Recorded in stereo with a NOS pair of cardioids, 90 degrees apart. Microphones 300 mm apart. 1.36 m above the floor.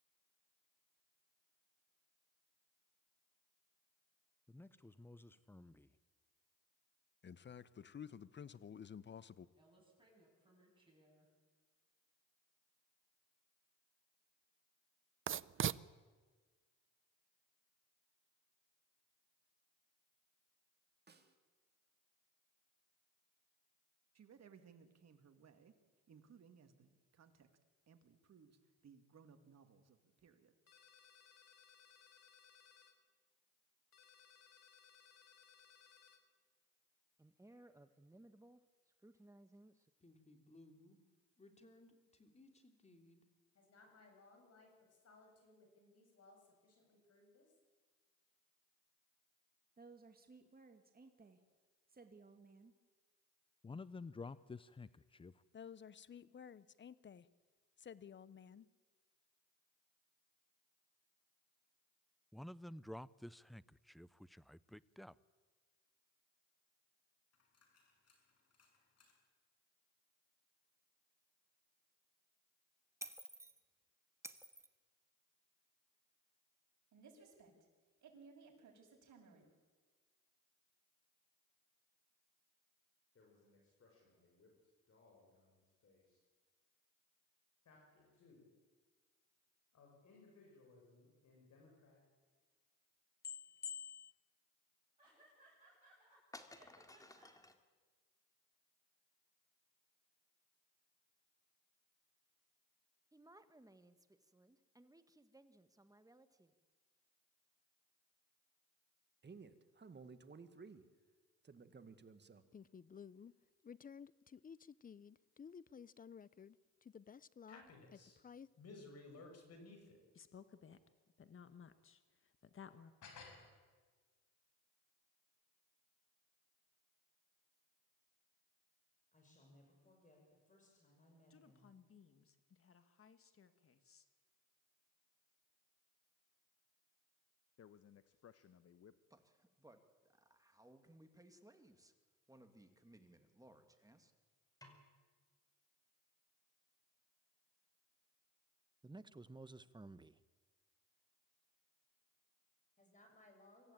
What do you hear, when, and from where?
4.5 s a man speaking: 5° left, 0.8 m
7.2 s a man speaking: 35° left, 0.9 m
9.6 s a woman speaking: 15° right, 9.5 m
15.3 s writing: 40° right, 0.5 m
21.1 s a snare drum: 30° right, 2 m
24.1 s a man speaking: 55° right, 2.5 m
30.7 s a ringtone: 55° left, 3 m
37.2 s a man speaking: 10° right, 1.0 m
40.0 s a woman speaking: 20° left, 3.5 m
43.5 s a woman speaking: 50° left, 8 m
49.8 s a woman speaking: 30° right, 2.0 m
53.6 s a man speaking: 15° left, 0.5 m
55.5 s a woman speaking: 35° left, 0.9 m
62.3 s a man speaking: straight ahead, 0.5 m
67.3 s a dropped coin: 50° left, 6.5 m
73.0 s breaking glass: 10° right, 1.4 m
76.9 s a woman speaking: 65° right, 7 m
83.2 s a man speaking: 45° left, 5.5 m
87.7 s a man speaking: 60° left, 7.5 m
93.2 s a bell: 30° left, 0.6 m
95.0 s laughter: 15° right, 10 m
96.3 s breaking glass: 10° left, 2 m
103.1 s a woman speaking: 10° right, 1.6 m
109.2 s a man speaking: 35° right, 1.9 m
112.5 s a woman speaking: 25° left, 0.6 m
117.5 s a man speaking: 50° left, 6.5 m
120.2 s a woman speaking: 40° left, 1.3 m
123.0 s dishes clattering: 65° left, 6.5 m
129.1 s a woman speaking: 25° left, 6.5 m
131.3 s a woman speaking: 45° left, 2 m
137.6 s a man speaking: 50° left, 1.0 m
139.1 s a man speaking: 10° right, 2.5 m
144.6 s a snare drum: 10° left, 5 m
148.8 s a man speaking: 15° right, 0.9 m
152.8 s a woman speaking: 25° left, 7 m